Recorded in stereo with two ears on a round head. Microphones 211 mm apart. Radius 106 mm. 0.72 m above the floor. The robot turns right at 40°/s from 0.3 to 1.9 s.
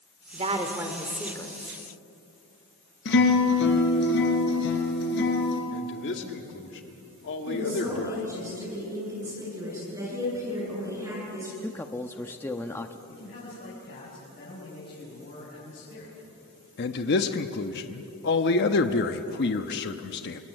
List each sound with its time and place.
0.3 s a woman speaking: 30° right, 2 m; by 1.8 s 25° left, 2 m
3.0 s a guitar: 50° left (ahead or behind), 3 m
5.7 s a man speaking: 50° left (ahead or behind), 2 m
7.5 s a woman speaking: 15° right (ahead or behind), 9.5 m
11.6 s a man speaking: 10° left (ahead or behind), 0.9 m
13.1 s a man speaking: 45° left (ahead or behind), 6 m
16.8 s a man speaking: 45° left (ahead or behind), 1.0 m